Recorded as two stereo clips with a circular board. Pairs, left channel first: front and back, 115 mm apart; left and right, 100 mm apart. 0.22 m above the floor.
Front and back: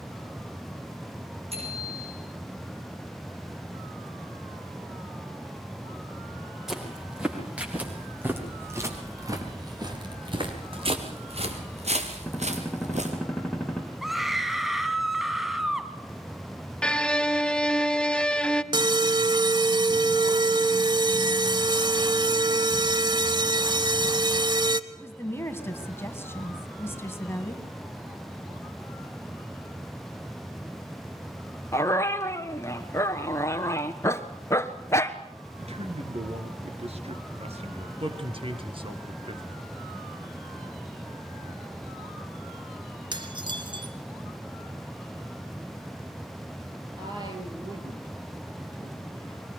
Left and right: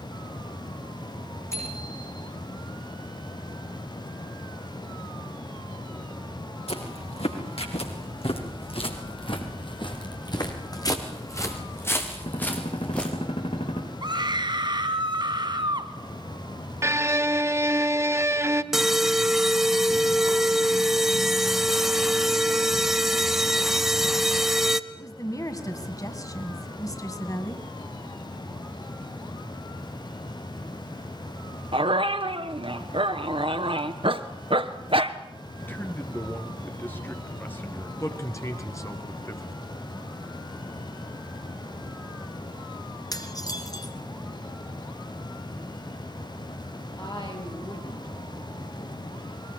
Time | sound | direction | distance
1.5 | a bicycle bell | 150° left | 9 m
6.7 | footsteps | 95° left | 6 m
12.3 | a gunshot | 80° left | 4 m
14.0 | a scream | 95° right | 1.5 m
16.8 | a violin | 75° right | 0.8 m
18.7 | an alarm | 175° right | 0.9 m
24.9 | a woman speaking | 60° left | 1.9 m
31.7 | a dog barking | 65° right | 1.2 m
35.6 | a man speaking | 160° left | 2.5 m
38.0 | a man speaking | 145° left | 2.5 m
43.1 | dishes clattering | 135° left | 2 m
47.0 | a woman speaking | 130° left | 5.5 m